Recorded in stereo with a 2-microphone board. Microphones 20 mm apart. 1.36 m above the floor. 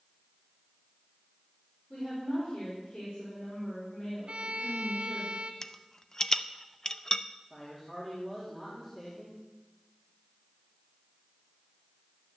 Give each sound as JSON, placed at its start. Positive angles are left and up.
{"t": 1.9, "sound": "a woman speaking", "side_deg": 70, "distance_m": 5.5}
{"t": 4.3, "sound": "a violin", "side_deg": -65, "distance_m": 2.0}
{"t": 5.6, "sound": "a rattle", "side_deg": 25, "distance_m": 0.6}
{"t": 7.5, "sound": "a man speaking", "side_deg": 10, "distance_m": 3.5}